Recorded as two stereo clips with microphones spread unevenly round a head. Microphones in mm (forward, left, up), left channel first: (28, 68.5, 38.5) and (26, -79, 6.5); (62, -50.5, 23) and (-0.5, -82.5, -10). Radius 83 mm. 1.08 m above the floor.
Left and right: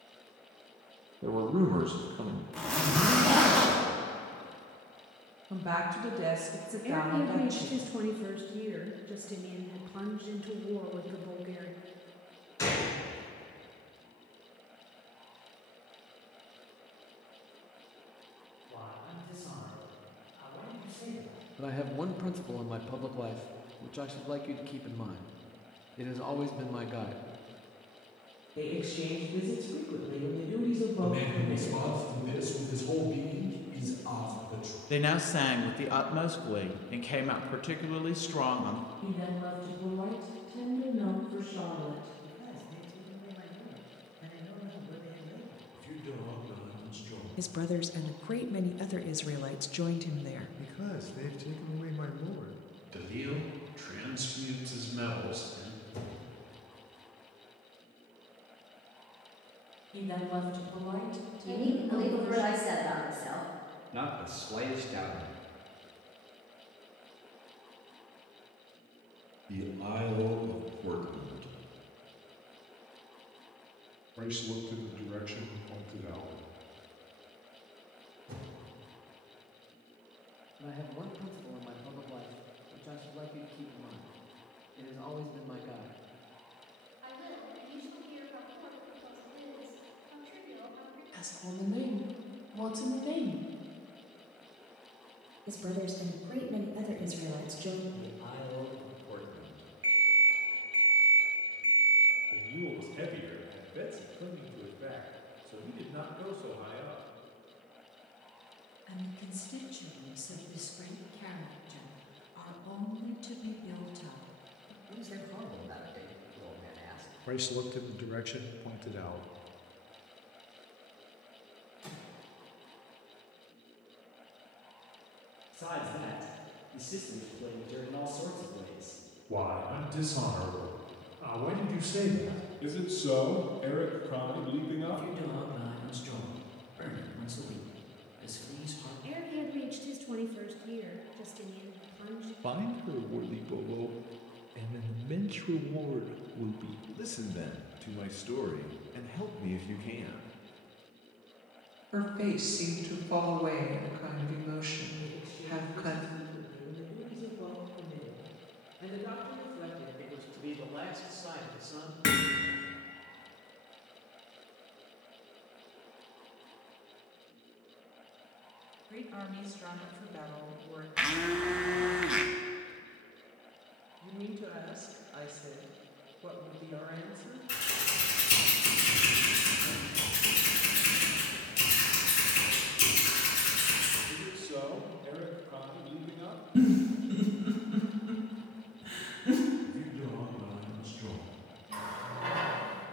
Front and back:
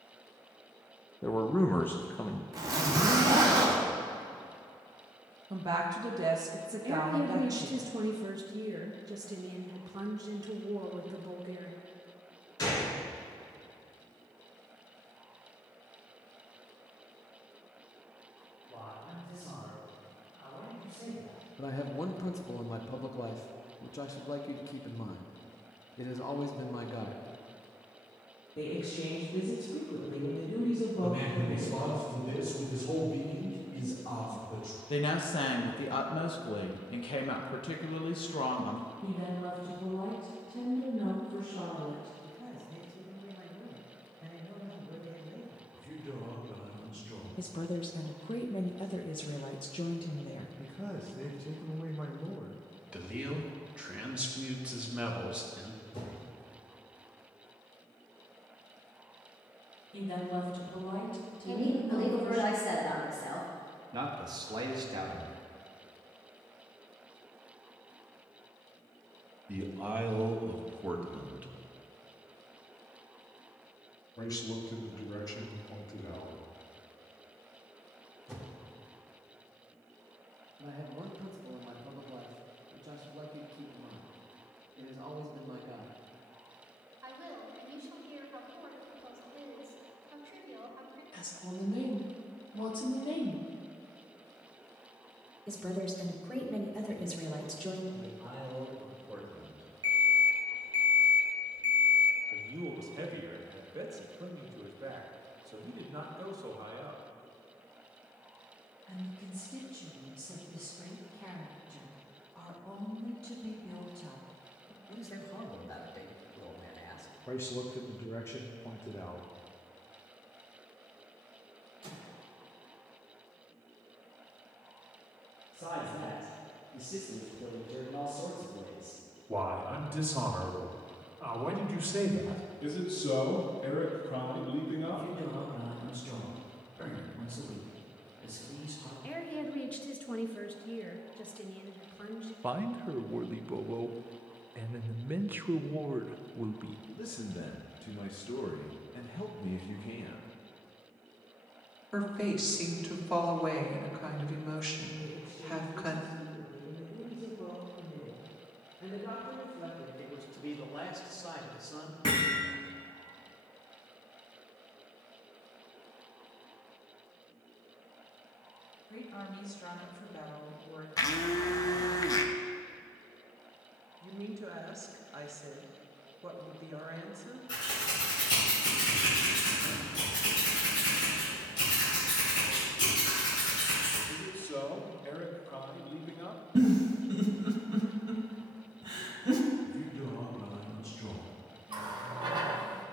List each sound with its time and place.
1.2 s a man speaking: 45° right, 0.6 m
2.5 s a zipper: straight behind, 1.2 m
5.5 s a woman speaking: 155° right, 0.9 m
6.8 s a woman speaking: 170° right, 1.1 m
12.6 s a gunshot: 25° left, 2.5 m
18.7 s a man speaking: 90° left, 2.5 m
21.6 s a man speaking: 15° right, 0.7 m
28.6 s a woman speaking: 35° left, 1.6 m
31.0 s a man speaking: 90° left, 3 m
34.9 s a woman speaking: 45° left, 0.6 m
39.0 s a woman speaking: 65° left, 2.5 m
42.2 s a man speaking: 125° left, 2 m
45.7 s a man speaking: 135° left, 1.7 m
47.4 s a woman speaking: 80° left, 0.5 m
50.6 s a man speaking: 120° left, 0.8 m
52.9 s a man speaking: 80° right, 1.1 m
55.9 s a whoosh: 55° left, 1.9 m
59.9 s a woman speaking: 25° left, 3.5 m
61.4 s a woman speaking: 20° right, 2.5 m
63.9 s a man speaking: 145° right, 1.3 m
69.5 s a man speaking: 95° right, 1.3 m
74.2 s a man speaking: 10° right, 1.6 m
78.3 s a whoosh: 75° right, 2 m
80.6 s a man speaking: 175° left, 1.2 m
87.0 s a woman speaking: 115° right, 2.5 m
91.1 s a woman speaking: 30° left, 2 m
95.5 s a woman speaking: 55° right, 3 m
97.9 s a man speaking: 130° left, 1.9 m
99.8 s an alarm clock: 115° right, 1.4 m
102.3 s a man speaking: 120° right, 1.5 m
108.9 s a woman speaking: 115° left, 1.3 m
114.9 s a man speaking: 25° right, 2 m
117.3 s a man speaking: 110° left, 0.6 m
121.8 s a microwave: straight behind, 1.3 m
125.5 s a man speaking: 75° left, 1.2 m
129.3 s a man speaking: 90° right, 2 m
132.6 s a man speaking: 40° left, 1.8 m
134.9 s a man speaking: 120° left, 1.9 m
139.0 s a woman speaking: 50° right, 1.2 m
142.4 s a man speaking: 115° right, 0.6 m
146.9 s a man speaking: 45° left, 0.7 m
151.9 s a woman speaking: 70° right, 2 m
155.0 s a woman speaking: 110° left, 1.5 m
160.0 s a man speaking: 20° right, 2.5 m
162.0 s hammering: 85° left, 1.4 m
168.9 s a woman speaking: straight ahead, 1.7 m
171.0 s a blender: 5° right, 0.7 m
174.0 s a woman speaking: 140° right, 1.1 m
177.5 s scissors: 75° left, 2.5 m
184.1 s a man speaking: 50° right, 1.2 m
186.6 s a giggle: 140° right, 1.8 m
189.7 s a man speaking: 30° right, 2.5 m
191.7 s a running tap: 140° right, 1.4 m